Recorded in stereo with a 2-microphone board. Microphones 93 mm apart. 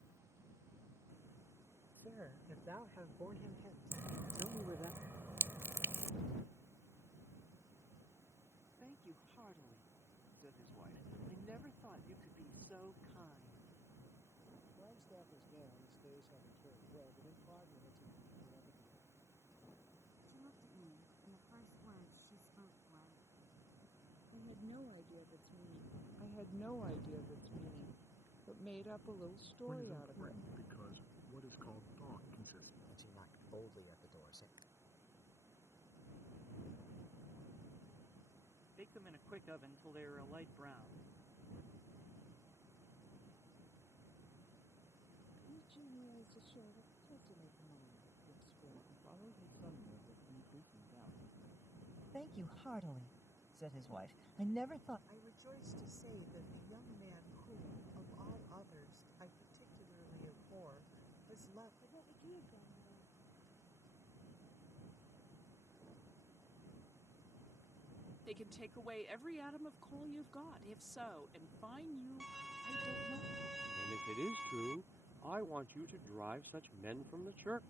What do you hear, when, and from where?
1.9 s a man speaking: 20° right (ahead or behind); by 4.9 s 45° right (ahead or behind)
3.9 s dripping: 30° right (ahead or behind)
8.8 s a man speaking: 10° right (ahead or behind)
14.8 s a man speaking: 5° left (ahead or behind)
20.3 s a woman speaking: 35° right (ahead or behind)
24.3 s a woman speaking: 80° right
26.2 s a woman speaking: 15° left (ahead or behind)
29.6 s a man speaking: 15° left (ahead or behind)
32.9 s a man speaking: 45° left (ahead or behind)
34.6 s a finger snap: 55° right (ahead or behind)
38.8 s a man speaking: 20° right (ahead or behind)
45.5 s a woman speaking: 65° left (ahead or behind)
48.9 s a man speaking: 10° right (ahead or behind)
52.1 s a man speaking: 5° left (ahead or behind)
55.1 s a woman speaking: 40° right (ahead or behind)
61.8 s a woman speaking: 75° left (ahead or behind)
68.3 s a woman speaking: 5° left (ahead or behind)
72.2 s a violin: 10° right (ahead or behind)
73.8 s a man speaking: 15° right (ahead or behind)